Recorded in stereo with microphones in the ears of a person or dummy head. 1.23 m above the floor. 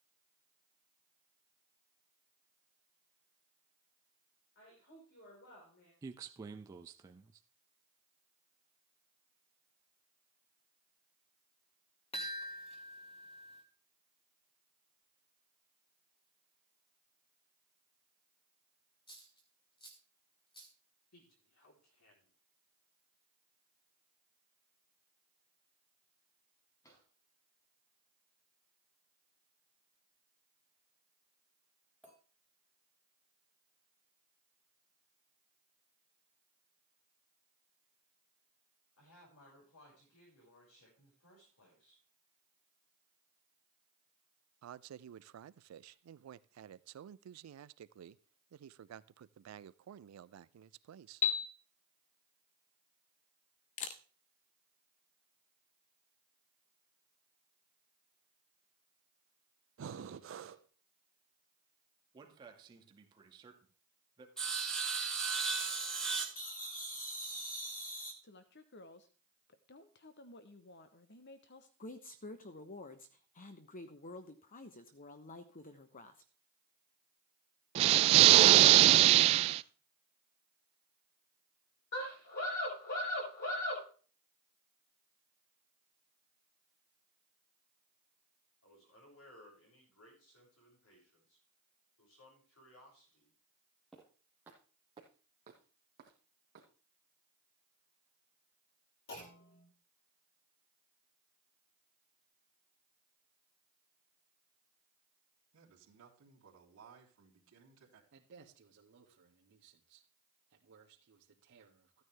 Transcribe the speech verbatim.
He explained those things. Speak to me. How can you? I have my reply to give your lordship in the first place. Odd said he would fry the fish and went at it so enthusiastically that he forgot to put the bag of cornmeal back in its place. One fact seems to be pretty certain. That select your girls, but don't tell them what you want, or they may tell... Great spiritual rewards and great worldly prizes were alike within her grasp. I was unaware of any great sense of impatience, though some curiosity. That is nothing but a lie from beginning to end. At best, he was a loafer and a nuisance. At worst, he was the terror of...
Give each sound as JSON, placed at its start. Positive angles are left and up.
{"t": 4.5, "sound": "a woman speaking", "side_deg": 55, "distance_m": 4.5}
{"t": 6.0, "sound": "a man speaking", "side_deg": -25, "distance_m": 0.7}
{"t": 12.1, "sound": "a chime", "side_deg": 40, "distance_m": 1.9}
{"t": 19.1, "sound": "a dropped coin", "side_deg": 25, "distance_m": 0.9}
{"t": 21.1, "sound": "a man speaking", "side_deg": 80, "distance_m": 3.5}
{"t": 26.8, "sound": "a drawer", "side_deg": 15, "distance_m": 5.0}
{"t": 32.0, "sound": "a clink", "side_deg": 0, "distance_m": 6.0}
{"t": 39.0, "sound": "a woman speaking", "side_deg": 70, "distance_m": 6.0}
{"t": 44.6, "sound": "a man speaking", "side_deg": -75, "distance_m": 0.6}
{"t": 51.2, "sound": "a piano", "side_deg": 35, "distance_m": 1.3}
{"t": 53.8, "sound": "a camera shutter", "side_deg": 40, "distance_m": 0.7}
{"t": 59.8, "sound": "breathing", "side_deg": -60, "distance_m": 0.8}
{"t": 62.1, "sound": "a man speaking", "side_deg": -30, "distance_m": 2.0}
{"t": 64.4, "sound": "sawing", "side_deg": 0, "distance_m": 2.5}
{"t": 66.3, "sound": "laughter", "side_deg": 50, "distance_m": 1.7}
{"t": 68.2, "sound": "a woman speaking", "side_deg": 60, "distance_m": 1.0}
{"t": 71.8, "sound": "a woman speaking", "side_deg": 50, "distance_m": 1.0}
{"t": 77.8, "sound": "an explosion", "side_deg": -40, "distance_m": 0.5}
{"t": 81.9, "sound": "a scream", "side_deg": 65, "distance_m": 4.5}
{"t": 88.6, "sound": "a man speaking", "side_deg": 75, "distance_m": 7.5}
{"t": 93.9, "sound": "footsteps", "side_deg": 0, "distance_m": 2.5}
{"t": 99.1, "sound": "a clunk", "side_deg": 75, "distance_m": 5.5}
{"t": 105.5, "sound": "a man speaking", "side_deg": -80, "distance_m": 3.5}
{"t": 108.1, "sound": "a man speaking", "side_deg": -70, "distance_m": 2.0}